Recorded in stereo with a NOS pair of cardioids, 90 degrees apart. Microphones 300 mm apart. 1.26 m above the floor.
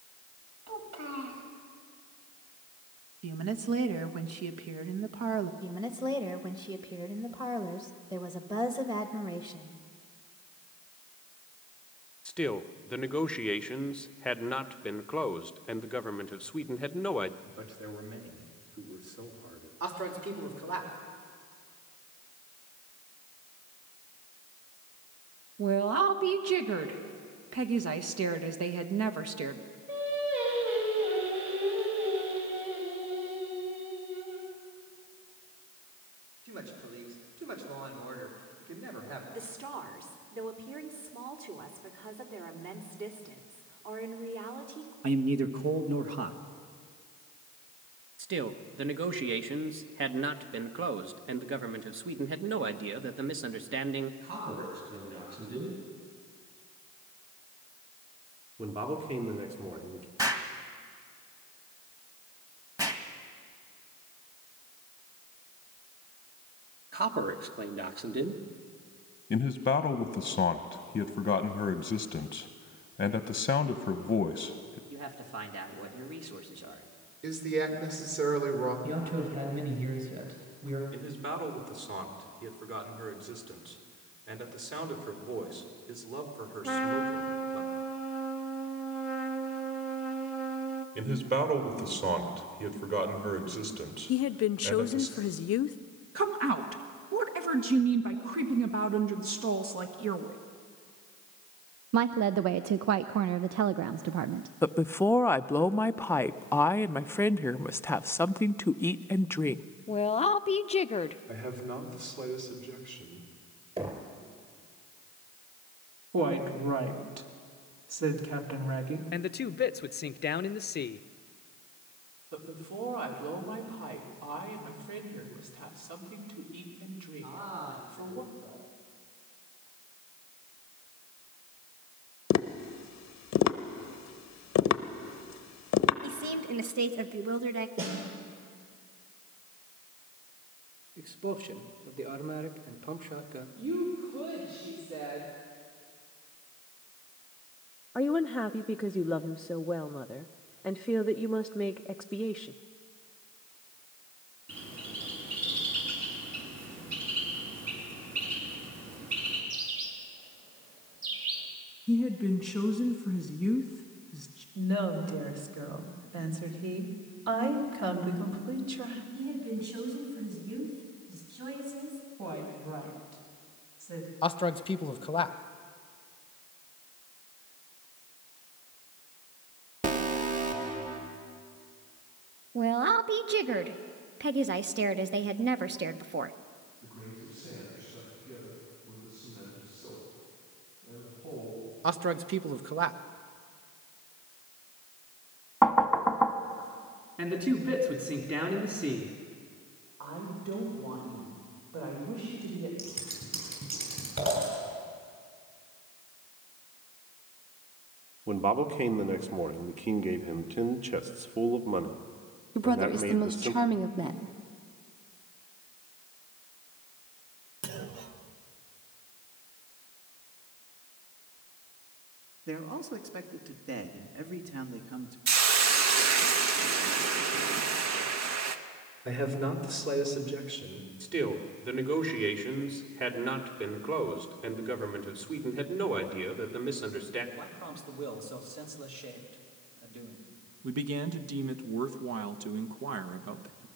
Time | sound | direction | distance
0.7 | a child speaking | 65° right | 4.5 m
3.2 | a woman speaking | 55° right | 1.4 m
5.6 | a woman speaking | 10° right | 1.5 m
12.2 | a man speaking | 5° left | 0.9 m
17.4 | a man speaking | 55° right | 3.5 m
19.8 | a man speaking | 50° right | 5 m
25.6 | a woman speaking | 60° right | 1.7 m
29.9 | singing | 45° right | 7 m
36.5 | a woman speaking | 50° right | 3.5 m
39.3 | a woman speaking | 40° right | 3.5 m
45.0 | a man speaking | 55° right | 1.8 m
48.2 | a man speaking | 40° right | 1.4 m
54.2 | a man speaking | 35° right | 10 m
58.6 | a man speaking | 20° right | 3.5 m
60.2 | an explosion | 10° right | 1.9 m
66.9 | a man speaking | 30° right | 1.5 m
69.3 | a man speaking | 30° left | 0.9 m
74.9 | a man speaking | 65° right | 3 m
77.2 | a man speaking | 40° right | 4 m
78.8 | a man speaking | 30° right | 6.5 m
80.9 | a man speaking | 40° right | 4 m
86.6 | a trumpet | 45° right | 1.9 m
91.0 | a man speaking | 35° right | 3.5 m
94.1 | a woman speaking | 55° left | 0.6 m
96.2 | a woman speaking | 45° right | 1.4 m
101.9 | a woman speaking | 60° right | 0.6 m
104.6 | a woman speaking | 10° left | 0.5 m
109.9 | a woman speaking | 20° left | 0.6 m
111.3 | a man speaking | 35° right | 3.5 m
113.8 | knocking | 20° right | 4 m
116.1 | a woman speaking | 60° right | 2.5 m
119.1 | a man speaking | 35° left | 0.7 m
122.3 | a woman speaking | 65° right | 4.5 m
127.2 | a man speaking | 25° right | 3.5 m
132.3 | tapping | 65° left | 0.8 m
136.0 | a woman speaking | 65° right | 1.5 m
137.8 | a snare drum | 45° right | 8.5 m
141.0 | a man speaking | 30° right | 1.8 m
143.6 | a woman speaking | 65° right | 4 m
147.9 | a woman speaking | 5° left | 0.6 m
154.5 | a bird | 55° right | 7 m
159.5 | a bird | 50° right | 3.5 m
161.9 | a woman speaking | straight ahead | 1.5 m
164.6 | a woman speaking | 55° right | 3.5 m
169.1 | a woman speaking | 35° right | 8.5 m
172.2 | a woman speaking | 65° right | 7 m
174.2 | a man speaking | 20° left | 1.0 m
179.8 | an alarm | 25° right | 1.7 m
182.6 | a woman speaking | 35° right | 1.0 m
186.8 | a man speaking | 70° right | 9.5 m
191.8 | a man speaking | 45° right | 1.1 m
195.6 | knocking | straight ahead | 1.5 m
197.2 | a man speaking | 20° right | 3 m
200.0 | a woman speaking | 60° right | 4.5 m
202.8 | scissors | 30° right | 7.5 m
208.3 | a man speaking | 25° right | 1.3 m
212.6 | a woman speaking | 15° right | 0.9 m
217.6 | a clunk | 60° right | 1.2 m
222.5 | a man speaking | 50° right | 2 m
225.3 | a hiss | 60° right | 1.4 m
229.1 | a man speaking | 45° right | 5 m
231.0 | a man speaking | 40° right | 3 m
237.3 | a man speaking | 65° right | 4 m
240.6 | a man speaking | 50° right | 1.0 m